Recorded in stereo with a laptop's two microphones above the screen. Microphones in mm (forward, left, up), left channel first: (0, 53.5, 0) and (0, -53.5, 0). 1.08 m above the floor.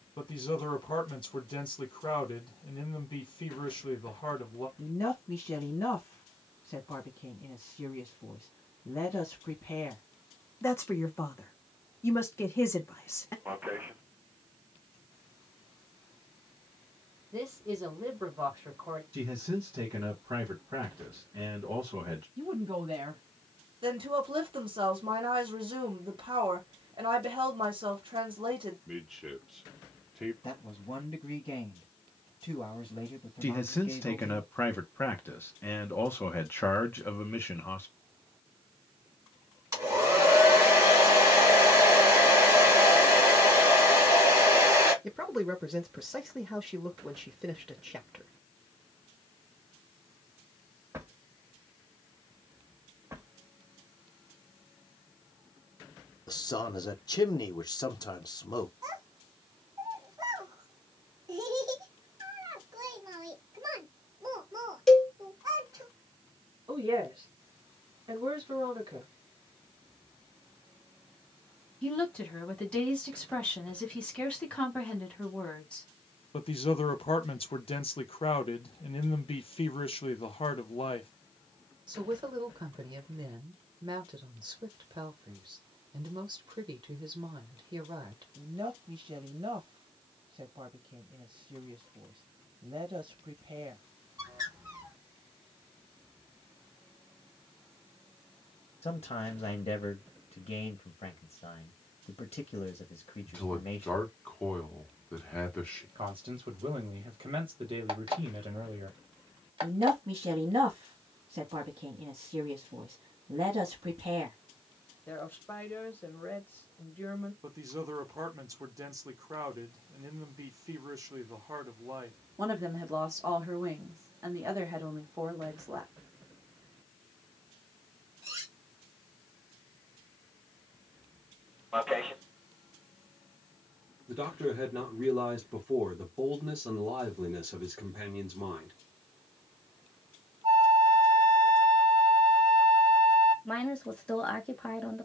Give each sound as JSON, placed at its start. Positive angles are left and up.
{"t": 0.2, "sound": "a man speaking", "side_deg": 45, "distance_m": 1.1}
{"t": 4.8, "sound": "a woman speaking", "side_deg": 30, "distance_m": 1.1}
{"t": 10.6, "sound": "a woman speaking", "side_deg": 25, "distance_m": 0.6}
{"t": 13.4, "sound": "a man speaking", "side_deg": -20, "distance_m": 0.6}
{"t": 17.3, "sound": "a man speaking", "side_deg": -30, "distance_m": 1.2}
{"t": 19.1, "sound": "a man speaking", "side_deg": -45, "distance_m": 1.1}
{"t": 22.4, "sound": "a woman speaking", "side_deg": -55, "distance_m": 1.1}
{"t": 23.8, "sound": "a woman speaking", "side_deg": -50, "distance_m": 1.0}
{"t": 28.9, "sound": "a man speaking", "side_deg": -5, "distance_m": 0.6}
{"t": 30.4, "sound": "a man speaking", "side_deg": 45, "distance_m": 1.1}
{"t": 33.4, "sound": "a man speaking", "side_deg": 20, "distance_m": 0.5}
{"t": 39.7, "sound": "a hair dryer", "side_deg": -30, "distance_m": 1.4}
{"t": 45.0, "sound": "a man speaking", "side_deg": -5, "distance_m": 0.7}
{"t": 50.9, "sound": "a drawer", "side_deg": -25, "distance_m": 0.8}
{"t": 56.3, "sound": "a man speaking", "side_deg": 40, "distance_m": 0.6}
{"t": 58.8, "sound": "a child speaking", "side_deg": -35, "distance_m": 0.9}
{"t": 64.9, "sound": "a cowbell", "side_deg": 5, "distance_m": 0.6}
{"t": 66.7, "sound": "a woman speaking", "side_deg": -45, "distance_m": 1.1}
{"t": 71.8, "sound": "a woman speaking", "side_deg": 10, "distance_m": 1.1}
{"t": 76.3, "sound": "a man speaking", "side_deg": 60, "distance_m": 0.5}
{"t": 81.9, "sound": "a woman speaking", "side_deg": -45, "distance_m": 1.1}
{"t": 88.3, "sound": "a woman speaking", "side_deg": -50, "distance_m": 1.1}
{"t": 94.2, "sound": "a bird", "side_deg": -35, "distance_m": 1.3}
{"t": 98.8, "sound": "a man speaking", "side_deg": 65, "distance_m": 0.7}
{"t": 103.2, "sound": "a man speaking", "side_deg": 15, "distance_m": 0.8}
{"t": 106.0, "sound": "a man speaking", "side_deg": -55, "distance_m": 0.9}
{"t": 107.9, "sound": "an alarm clock", "side_deg": -55, "distance_m": 0.9}
{"t": 109.6, "sound": "a woman speaking", "side_deg": -60, "distance_m": 1.0}
{"t": 115.1, "sound": "a woman speaking", "side_deg": 20, "distance_m": 0.9}
{"t": 117.4, "sound": "a man speaking", "side_deg": -30, "distance_m": 0.8}
{"t": 122.4, "sound": "a woman speaking", "side_deg": -30, "distance_m": 0.8}
{"t": 128.2, "sound": "cutlery clinking", "side_deg": -35, "distance_m": 1.1}
{"t": 131.7, "sound": "a man speaking", "side_deg": -5, "distance_m": 0.9}
{"t": 134.1, "sound": "a man speaking", "side_deg": -20, "distance_m": 0.8}
{"t": 140.4, "sound": "a flute", "side_deg": -40, "distance_m": 0.6}
{"t": 143.4, "sound": "a woman speaking", "side_deg": 10, "distance_m": 0.7}